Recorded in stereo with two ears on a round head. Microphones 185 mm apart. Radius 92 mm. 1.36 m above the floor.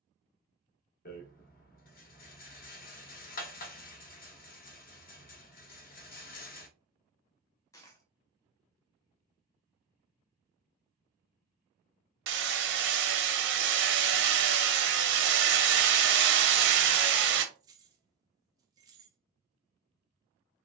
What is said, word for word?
Okay.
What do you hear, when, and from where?
1.1 s a rattle: 45° left (ahead or behind), 0.7 m
7.7 s a dropped coin: 15° left (ahead or behind), 0.8 m
12.3 s hammering: 65° right (ahead or behind), 0.6 m
17.6 s keys jangling: 20° right (ahead or behind), 0.7 m